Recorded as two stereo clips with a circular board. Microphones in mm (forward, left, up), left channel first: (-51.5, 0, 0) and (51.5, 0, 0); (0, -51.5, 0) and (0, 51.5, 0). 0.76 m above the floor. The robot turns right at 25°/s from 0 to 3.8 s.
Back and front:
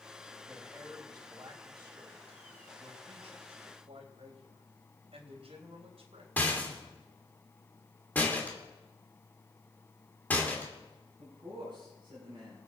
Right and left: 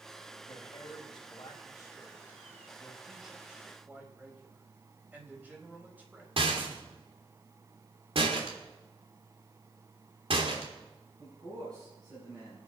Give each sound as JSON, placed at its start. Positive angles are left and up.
{"t": 0.5, "sound": "a man speaking", "azimuth_deg": -65, "distance_m": 3.5}
{"t": 6.4, "sound": "a rattle", "azimuth_deg": 110, "distance_m": 2.5}
{"t": 11.2, "sound": "a man speaking", "azimuth_deg": 40, "distance_m": 6.5}